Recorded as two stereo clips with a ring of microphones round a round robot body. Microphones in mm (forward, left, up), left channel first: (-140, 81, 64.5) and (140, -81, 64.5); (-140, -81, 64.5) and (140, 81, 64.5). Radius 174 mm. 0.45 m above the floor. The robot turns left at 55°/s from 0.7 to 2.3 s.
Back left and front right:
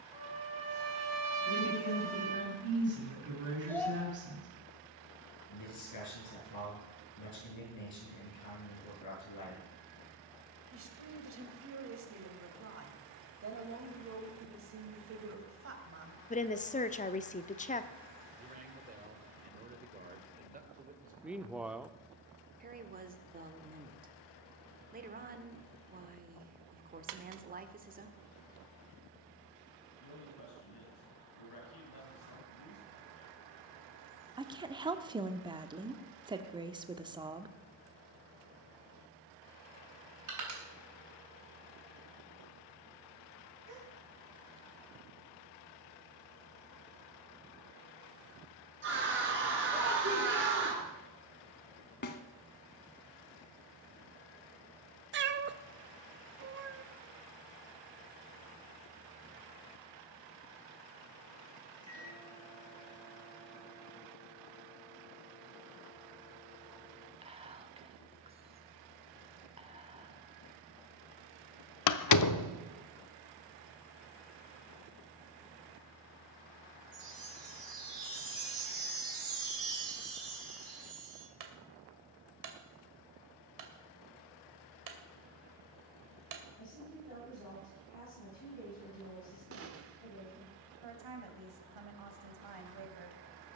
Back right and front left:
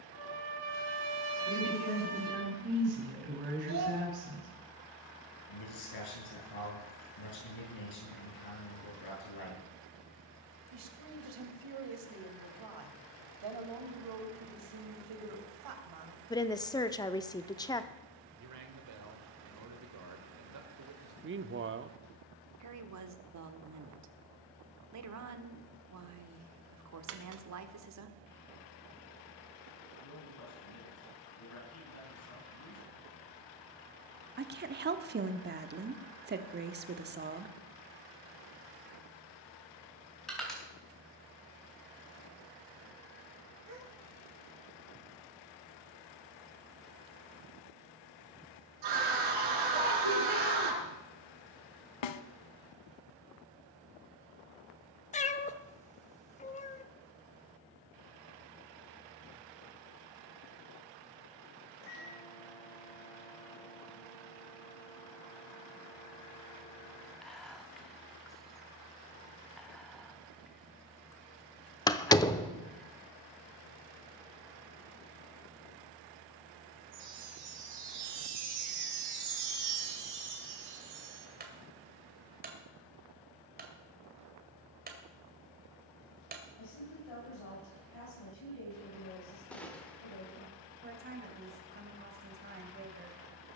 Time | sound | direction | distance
0.1 | a trumpet | 40° left | 3 m
1.4 | a woman speaking | 75° left | 7 m
3.7 | a child speaking | 65° left | 2.5 m
5.5 | a man speaking | 170° right | 9.5 m
10.7 | a woman speaking | 20° left | 2.5 m
16.3 | a woman speaking | 150° left | 0.8 m
18.4 | a man speaking | 30° left | 2.5 m
21.2 | a man speaking | 55° left | 0.8 m
22.6 | a woman speaking | 25° left | 1.4 m
27.1 | a dropped coin | 20° right | 1.1 m
30.0 | a man speaking | 170° left | 4 m
34.4 | a woman speaking | 35° left | 1.0 m
40.3 | crushing | 60° right | 5 m
43.6 | a gasp | 10° right | 5.5 m
48.8 | a scream | 25° left | 6 m
52.0 | a snare drum | 150° right | 0.8 m
55.1 | a cat meowing | 85° right | 0.7 m
61.8 | a microwave | 105° right | 5.5 m
67.2 | whispering | 60° right | 1.3 m
71.9 | a door slam | 135° left | 0.7 m
76.9 | a chime | 15° left | 5.5 m
81.4 | a clunk | 30° right | 2.5 m
86.6 | a woman speaking | 165° right | 9.5 m
89.5 | a gunshot | 65° right | 1.6 m
90.8 | a woman speaking | 30° right | 2.5 m